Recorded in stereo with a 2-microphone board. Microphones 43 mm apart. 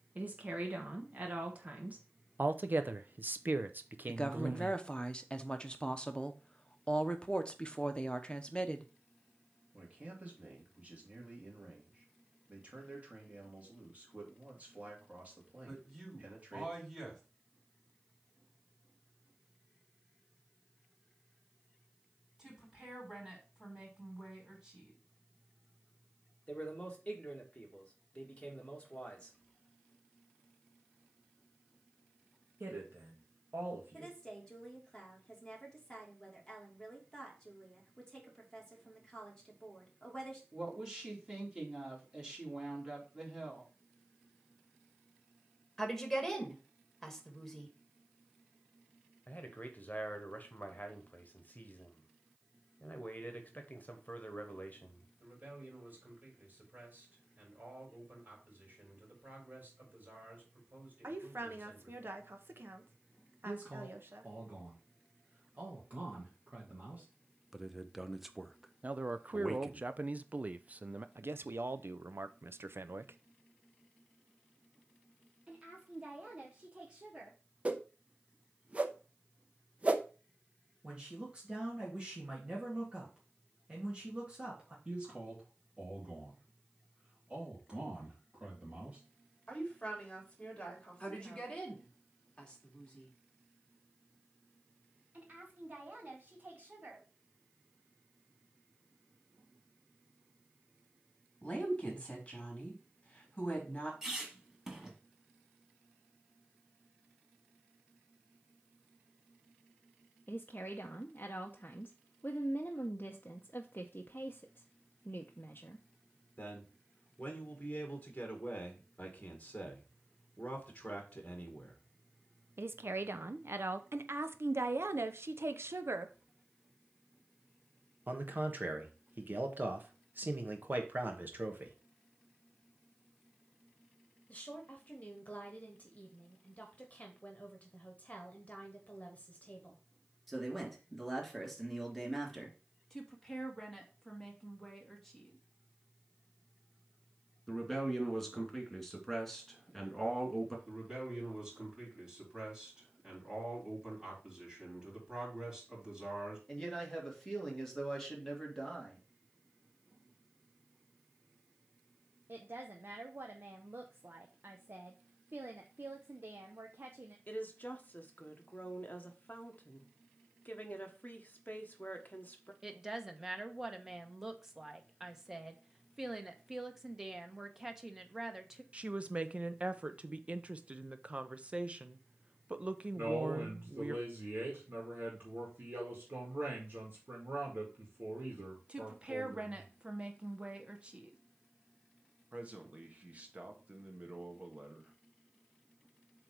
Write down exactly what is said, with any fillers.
It is carried on at all times. Altogether, his spirits became The government gloomy. verifies, as much as possible, all reports before they are transmitted. When a camp is made, which is nearly in range, they turn their trained animals loose, who at once fly across the plain. But you, penetrate... ah, yes. To prepare rennet for making whey or cheese. They were the most ignorant of peoples. They became the most wise. Get it then, all of you. To this day, Julia Cloud has never decided whether Ellen really thought Julia would take a professor from the college to board, or whether she... What was she thinking of as she wound up the hill? How did you get in? Asked the Woozy. I had a great desire to rush from my hiding place and seize him. And I waited, expecting some further revelation. The rebellion was completely suppressed, and all open opposition to the progress of the Tsar's proposed... Are you frowning on Smirdykov's account? Asked Alyosha. All gone. All gone, cried the mouse. But it had done its work. Now there are queer Awakened. old Japanese beliefs in the... I guess we all do, remarked Mister Fenwick. And asking Diana if she takes sugar. When she looks down, I wish she might never look up. And when she looks up... I... It's called All Gone. All gone, cried the mouse. Are you frowning on Smirdykov's How did you get in? Asked the Woozy. And asking Diana if she takes sugar. Lambkin, said Johnny, who had not... It is carried on, at all times, with a minimum distance of fifty paces, Newt measure. Then, when you will be able to get away, I can't say. We're off the track to anywhere. It is carried on, at all... And asking Diana if she takes sugar. On the contrary, he galloped off, seemingly quite proud of his trophy. The short afternoon glided into evening, and Doctor Kemp went over to the hotel and dined at the Levises' table. So they went, the lad first and the old dame after. To prepare rennet for making whey or cheese. The rebellion was completely suppressed, and all open... The rebellion was completely suppressed, and all open opposition to the progress of the Tsars... And yet I have a feeling as though I should never die. It doesn't matter what a man looks like, I said, feeling that Felix and Dan were catching it. It is just as good grown as a fountain, giving it a free space where it can spread. It doesn't matter what a man looks like, I said, feeling that Felix and Dan were catching it rather too... She was making an effort to be interested in the conversation, but looking no, worn... No, and the weird... Lazy Eight never had to work the Yellowstone Range on spring roundup before either. To prepare rennet for making whey or cheese. Presently, he stopped in the middle of a letter.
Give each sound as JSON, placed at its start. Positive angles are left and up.
{"t": 0.1, "sound": "a woman speaking", "side_deg": -35, "distance_m": 1.5}
{"t": 2.4, "sound": "a man speaking", "side_deg": -45, "distance_m": 0.6}
{"t": 4.1, "sound": "a woman speaking", "side_deg": 20, "distance_m": 0.8}
{"t": 9.7, "sound": "a man speaking", "side_deg": -35, "distance_m": 2.5}
{"t": 15.7, "sound": "a man speaking", "side_deg": -10, "distance_m": 3.5}
{"t": 22.4, "sound": "a woman speaking", "side_deg": -10, "distance_m": 4.0}
{"t": 26.5, "sound": "a man speaking", "side_deg": 30, "distance_m": 1.8}
{"t": 32.6, "sound": "a woman speaking", "side_deg": -75, "distance_m": 1.7}
{"t": 33.9, "sound": "a woman speaking", "side_deg": 15, "distance_m": 2.5}
{"t": 40.5, "sound": "a woman speaking", "side_deg": -20, "distance_m": 2.5}
{"t": 45.8, "sound": "a woman speaking", "side_deg": 5, "distance_m": 1.8}
{"t": 49.3, "sound": "a man speaking", "side_deg": 40, "distance_m": 1.0}
{"t": 55.2, "sound": "a man speaking", "side_deg": -45, "distance_m": 4.0}
{"t": 61.0, "sound": "a woman speaking", "side_deg": -60, "distance_m": 1.2}
{"t": 63.5, "sound": "a man speaking", "side_deg": -40, "distance_m": 1.9}
{"t": 67.5, "sound": "a man speaking", "side_deg": -5, "distance_m": 0.7}
{"t": 68.8, "sound": "a man speaking", "side_deg": -35, "distance_m": 0.5}
{"t": 71.2, "sound": "a man speaking", "side_deg": -60, "distance_m": 0.5}
{"t": 75.5, "sound": "a woman speaking", "side_deg": -25, "distance_m": 1.3}
{"t": 77.7, "sound": "a whoosh", "side_deg": -30, "distance_m": 0.7}
{"t": 80.8, "sound": "a man speaking", "side_deg": -20, "distance_m": 2.0}
{"t": 84.8, "sound": "a man speaking", "side_deg": -15, "distance_m": 2.5}
{"t": 89.5, "sound": "a woman speaking", "side_deg": 25, "distance_m": 3.5}
{"t": 91.0, "sound": "a woman speaking", "side_deg": 20, "distance_m": 2.5}
{"t": 95.1, "sound": "a woman speaking", "side_deg": -40, "distance_m": 4.0}
{"t": 101.4, "sound": "a woman speaking", "side_deg": 30, "distance_m": 3.5}
{"t": 104.0, "sound": "a squeak", "side_deg": -10, "distance_m": 1.6}
{"t": 110.3, "sound": "a woman speaking", "side_deg": 50, "distance_m": 0.6}
{"t": 116.4, "sound": "a man speaking", "side_deg": 35, "distance_m": 1.7}
{"t": 122.6, "sound": "a woman speaking", "side_deg": -70, "distance_m": 0.7}
{"t": 123.9, "sound": "a woman speaking", "side_deg": -70, "distance_m": 0.7}
{"t": 128.1, "sound": "a man speaking", "side_deg": -45, "distance_m": 1.3}
{"t": 134.3, "sound": "a woman speaking", "side_deg": 35, "distance_m": 1.1}
{"t": 140.3, "sound": "a man speaking", "side_deg": 0, "distance_m": 3.0}
{"t": 142.9, "sound": "a woman speaking", "side_deg": 10, "distance_m": 2.0}
{"t": 147.5, "sound": "a man speaking", "side_deg": 5, "distance_m": 2.5}
{"t": 150.7, "sound": "a man speaking", "side_deg": -10, "distance_m": 4.0}
{"t": 156.5, "sound": "a man speaking", "side_deg": 10, "distance_m": 2.0}
{"t": 162.3, "sound": "a woman speaking", "side_deg": -55, "distance_m": 0.8}
{"t": 167.3, "sound": "a woman speaking", "side_deg": 40, "distance_m": 1.2}
{"t": 172.6, "sound": "a woman speaking", "side_deg": -10, "distance_m": 1.0}
{"t": 178.7, "sound": "a woman speaking", "side_deg": -30, "distance_m": 0.7}
{"t": 182.9, "sound": "a man speaking", "side_deg": -50, "distance_m": 2.0}
{"t": 188.7, "sound": "a woman speaking", "side_deg": -25, "distance_m": 1.1}
{"t": 192.3, "sound": "a man speaking", "side_deg": -30, "distance_m": 1.5}